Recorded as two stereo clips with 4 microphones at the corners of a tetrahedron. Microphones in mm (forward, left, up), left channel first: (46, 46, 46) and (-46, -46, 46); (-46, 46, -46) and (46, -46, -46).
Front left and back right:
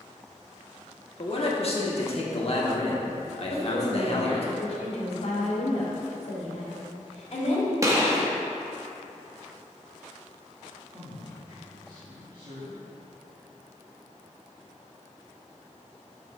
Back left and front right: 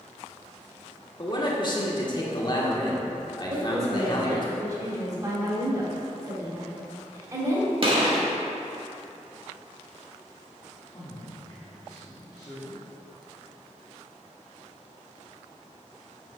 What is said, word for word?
But when I proceeded to take the ladder in, I found that the elevator was by my window, said Anne. And then...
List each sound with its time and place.
1.2 s a man speaking: 85° left, 1.3 m
3.5 s a woman speaking: 15° left, 2 m
7.8 s a gunshot: 75° right, 1.4 m
10.9 s a man speaking: 175° right, 1.7 m